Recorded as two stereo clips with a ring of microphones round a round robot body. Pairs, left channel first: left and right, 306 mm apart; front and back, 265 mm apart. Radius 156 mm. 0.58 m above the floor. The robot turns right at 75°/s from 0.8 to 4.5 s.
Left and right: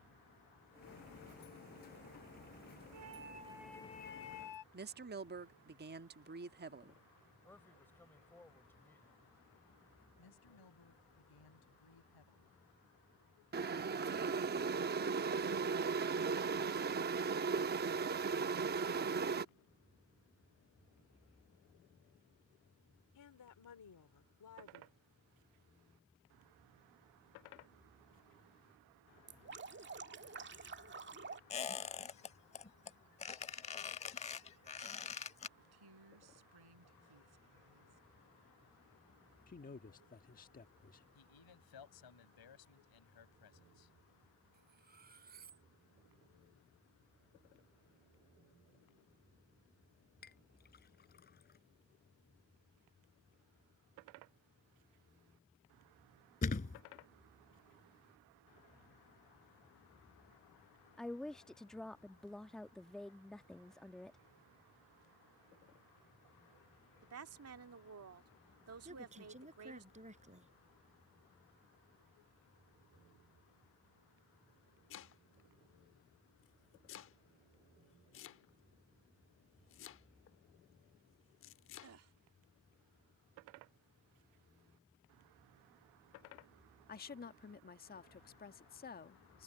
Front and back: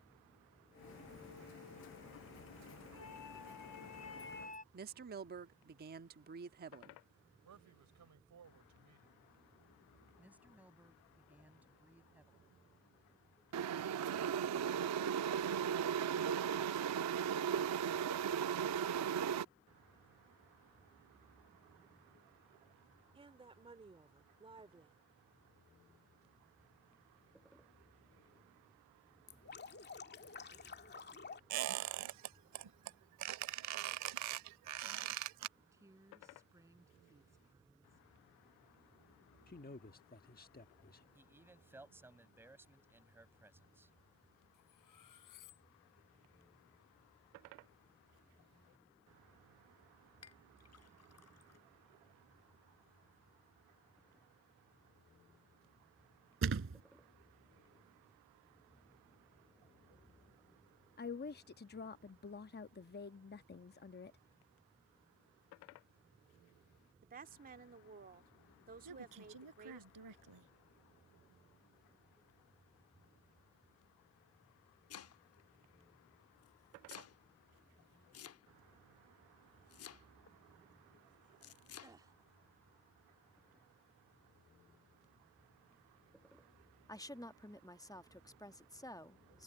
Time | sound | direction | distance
2.9 | a flute | 55° right | ?
4.7 | a woman speaking | 135° right | ?
7.4 | a man speaking | 175° left | ?
10.2 | a woman speaking | 95° left | ?
13.5 | boiling | 150° right | ?
23.1 | a woman speaking | 110° left | ?
29.3 | dripping | 45° right | ?
31.5 | a squeak | 160° left | ?
35.6 | a woman speaking | 100° right | ?
39.5 | a man speaking | 40° left | ?
41.1 | a man speaking | 100° left | ?
44.5 | cutlery clinking | 30° right | ?
50.2 | a clink | 30° left | ?
56.4 | a thud | 150° left | ?
61.0 | a woman speaking | 5° left | ?
67.0 | a woman speaking | 125° right | ?
68.8 | a woman speaking | 160° right | ?
74.9 | chopping | 40° left | ?
81.8 | a gasp | 105° right | ?
86.9 | a woman speaking | 65° left | ?